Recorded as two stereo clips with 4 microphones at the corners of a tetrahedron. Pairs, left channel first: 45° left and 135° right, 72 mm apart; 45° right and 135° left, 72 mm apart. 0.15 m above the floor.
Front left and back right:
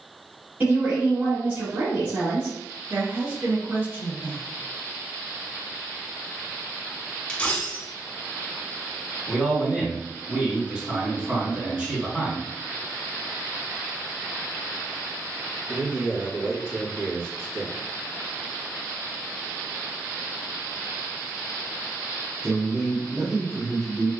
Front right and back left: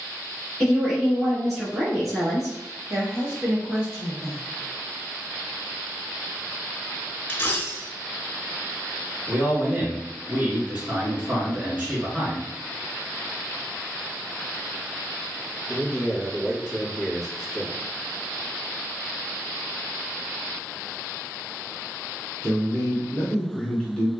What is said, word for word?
If you were eating one of Mister Brady's lemons. There has been a question of that. We all went in. We, this time in front, and she behind. In Indiana, the white-tailed deer is extinct. There remained nothing for him to do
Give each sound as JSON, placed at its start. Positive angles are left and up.
{"t": 0.6, "sound": "a woman speaking", "azimuth_deg": -135, "distance_m": 1.8}
{"t": 2.9, "sound": "a woman speaking", "azimuth_deg": 180, "distance_m": 1.9}
{"t": 7.3, "sound": "a dropped coin", "azimuth_deg": -15, "distance_m": 0.7}
{"t": 9.3, "sound": "a man speaking", "azimuth_deg": 165, "distance_m": 1.5}
{"t": 15.7, "sound": "a man speaking", "azimuth_deg": -130, "distance_m": 2.0}
{"t": 22.4, "sound": "a man speaking", "azimuth_deg": -85, "distance_m": 1.1}